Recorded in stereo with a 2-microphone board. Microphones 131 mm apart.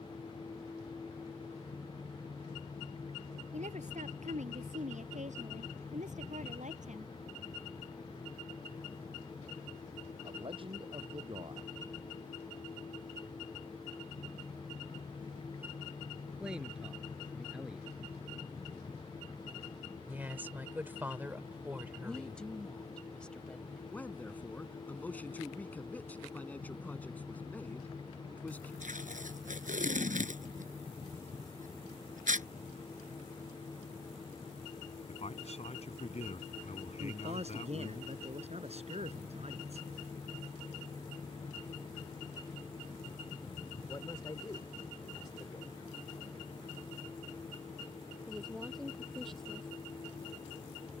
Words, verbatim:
He never stopped coming to see me occasionally, and Mister Carter liked him. A Legend of the Dog. Flame Talk from Elliot. Yes, my good father abhorred hurry. We do not, Mister Bentley. When, therefore, a motion to recommit the financial projects was made, was... If I decide to forgive, I will hang out paused that again, way. But there was not a stir of defiance. What must I do? Asked the girl. He was wanting capriciousness.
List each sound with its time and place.
3.5 s a woman speaking: 65° right (ahead or behind)
10.2 s a man speaking: 40° right (ahead or behind)
16.4 s a man speaking: 5° right (ahead or behind)
20.1 s a woman speaking: 15° right (ahead or behind)
22.0 s a woman speaking: 10° left (ahead or behind)
23.9 s a man speaking: 10° left (ahead or behind)
28.8 s tape being pulled: 75° right (ahead or behind)
35.1 s a man speaking: 55° left (ahead or behind)
37.0 s a man speaking: 55° right (ahead or behind)
43.9 s a man speaking: 35° left (ahead or behind)
48.3 s a woman speaking: 5° left (ahead or behind)